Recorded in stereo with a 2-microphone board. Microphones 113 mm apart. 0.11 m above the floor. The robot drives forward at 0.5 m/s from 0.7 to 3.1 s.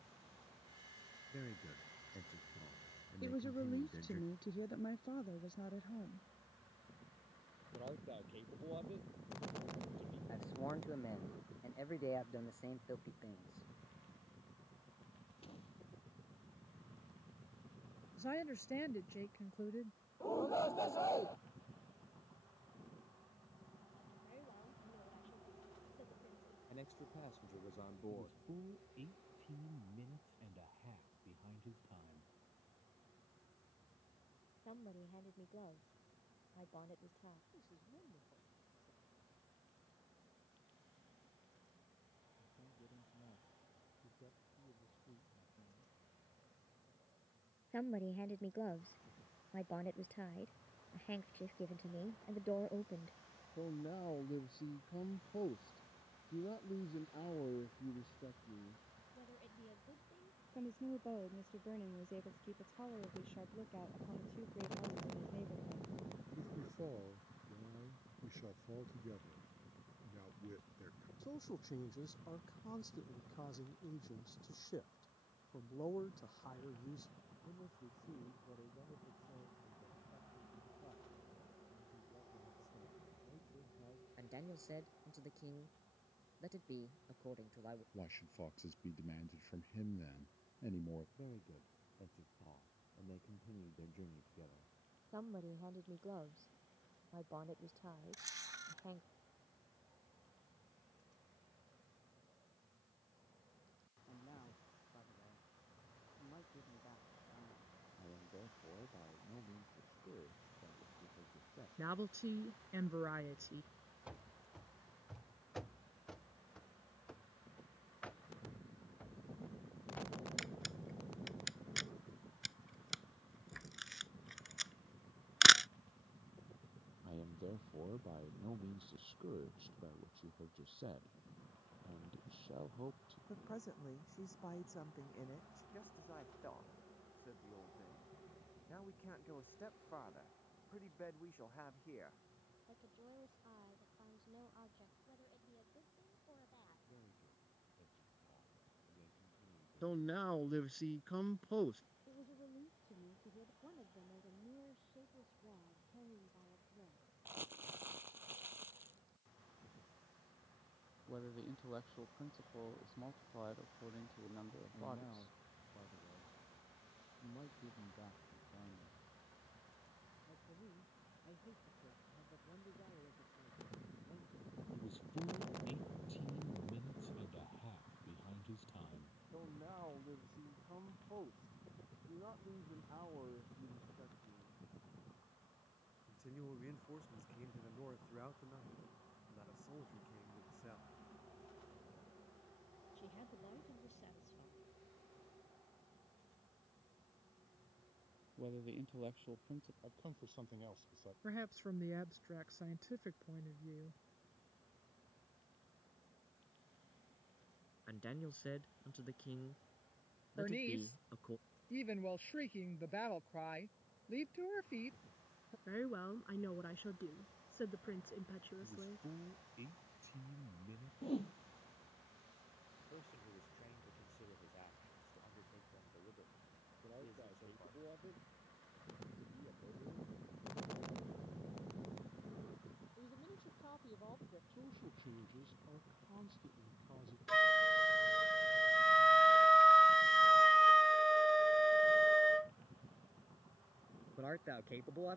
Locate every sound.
1.3 s a man speaking: 20° left (ahead or behind); by 4.2 s 25° left (ahead or behind)
3.2 s a woman speaking: 45° left (ahead or behind)
7.7 s a man speaking: 65° right (ahead or behind)
10.3 s a man speaking: 30° left (ahead or behind)
15.4 s a door slam: 60° left (ahead or behind)
18.2 s a woman speaking: 25° left (ahead or behind)
20.2 s a shout: 25° left (ahead or behind)
24.2 s a woman speaking: 80° left
26.7 s a man speaking: 75° left (ahead or behind)
28.1 s a man speaking: 80° right
34.6 s a woman speaking: 80° left
37.5 s a man speaking: 35° left (ahead or behind)
42.4 s a man speaking: 50° left (ahead or behind)
47.7 s a woman speaking: 15° left (ahead or behind)
53.6 s a man speaking: 45° left (ahead or behind)
59.1 s a woman speaking: 75° left (ahead or behind)
60.5 s a woman speaking: 10° left (ahead or behind)
66.3 s a man speaking: 30° right (ahead or behind)
71.2 s a man speaking: 35° left (ahead or behind)
77.4 s a man speaking: 30° left (ahead or behind)
84.2 s a man speaking: 30° right (ahead or behind)
87.9 s a man speaking: 25° left (ahead or behind)
91.2 s a man speaking: 75° left (ahead or behind)
95.1 s a woman speaking: 25° right (ahead or behind)
98.1 s a camera shutter: 35° right (ahead or behind)
104.1 s a man speaking: 45° left (ahead or behind)
108.0 s a man speaking: 25° left (ahead or behind)
111.8 s a woman speaking: 25° right (ahead or behind)
114.1 s running footsteps: 10° right (ahead or behind); by 120.2 s 15° left (ahead or behind)
120.4 s a camera shutter: centre (ahead or behind)
127.0 s a man speaking: 55° right (ahead or behind)
133.3 s a woman speaking: 30° left (ahead or behind)
135.7 s a man speaking: 15° left (ahead or behind)
142.7 s a woman speaking: 40° right (ahead or behind)
145.1 s a woman speaking: 40° left (ahead or behind)
146.9 s a man speaking: 70° left (ahead or behind)
149.8 s a man speaking: centre (ahead or behind)
152.1 s a woman speaking: 70° left (ahead or behind)
153.6 s a woman speaking: centre (ahead or behind)
157.2 s crumpling: 20° right (ahead or behind)
161.1 s a man speaking: 5° left (ahead or behind)
164.7 s a man speaking: 35° left (ahead or behind)
170.3 s a man speaking: 50° left (ahead or behind)
174.7 s a man speaking: 65° left (ahead or behind)
179.3 s a man speaking: 40° right (ahead or behind)
186.1 s a man speaking: 5° right (ahead or behind)
192.9 s a woman speaking: 80° left
198.4 s a man speaking: 60° right (ahead or behind)
199.8 s a man speaking: 45° right (ahead or behind)
201.2 s a woman speaking: 30° right (ahead or behind)
207.9 s a man speaking: 10° left (ahead or behind)
210.4 s a woman speaking: 15° left (ahead or behind)
215.7 s a woman speaking: 20° left (ahead or behind)
218.6 s a man speaking: 25° right (ahead or behind)
221.0 s a whoosh: 60° left (ahead or behind)
222.8 s a man speaking: 80° left
226.8 s a man speaking: 45° right (ahead or behind)
233.0 s a woman speaking: 50° left (ahead or behind)
234.5 s a man speaking: 45° right (ahead or behind)
237.3 s a flute: 5° left (ahead or behind)
244.2 s a man speaking: 20° right (ahead or behind)